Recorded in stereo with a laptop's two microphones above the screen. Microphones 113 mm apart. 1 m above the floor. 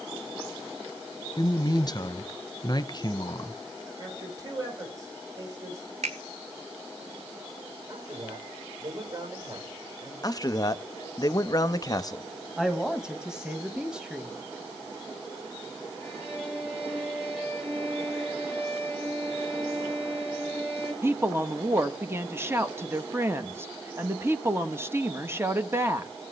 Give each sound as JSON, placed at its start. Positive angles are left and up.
{"t": 1.4, "sound": "a man speaking", "side_deg": 40, "distance_m": 0.8}
{"t": 4.0, "sound": "a woman speaking", "side_deg": -35, "distance_m": 4.5}
{"t": 6.0, "sound": "a finger snap", "side_deg": -90, "distance_m": 2.5}
{"t": 7.9, "sound": "a man speaking", "side_deg": -35, "distance_m": 4.5}
{"t": 10.2, "sound": "a man speaking", "side_deg": 35, "distance_m": 0.9}
{"t": 12.6, "sound": "a man speaking", "side_deg": -5, "distance_m": 1.3}
{"t": 16.0, "sound": "a violin", "side_deg": -60, "distance_m": 8.5}
{"t": 21.0, "sound": "a woman speaking", "side_deg": -20, "distance_m": 1.5}